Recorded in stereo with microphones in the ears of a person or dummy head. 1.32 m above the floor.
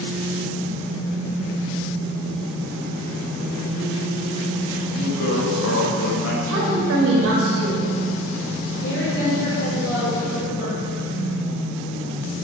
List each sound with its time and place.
4.9 s a woman speaking: 55° left (ahead or behind), 1.5 m
6.4 s a woman speaking: 70° right (ahead or behind), 2.0 m
8.8 s a woman speaking: 80° left, 2.5 m